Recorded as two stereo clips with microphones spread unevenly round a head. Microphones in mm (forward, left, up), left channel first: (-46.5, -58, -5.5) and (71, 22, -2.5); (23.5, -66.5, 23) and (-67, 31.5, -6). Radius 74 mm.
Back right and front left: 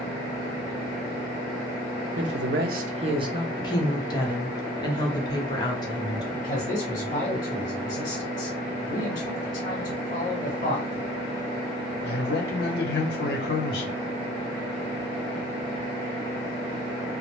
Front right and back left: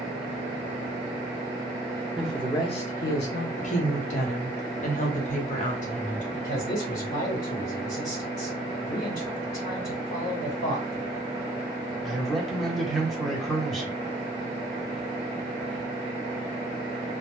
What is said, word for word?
And for the rest, he is not. King looked at him and held the paper out to him. Because this was vital to his existence. William took the time to follow the thought through. I have recommended him for a colonelcy.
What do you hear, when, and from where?
2.2 s a man speaking: 50° left, 0.6 m; by 3.5 s 30° right, 0.8 m
3.6 s a woman speaking: 85° right, 0.9 m
6.3 s a man speaking: 90° right, 1.2 m
12.0 s a man speaking: 140° right, 0.8 m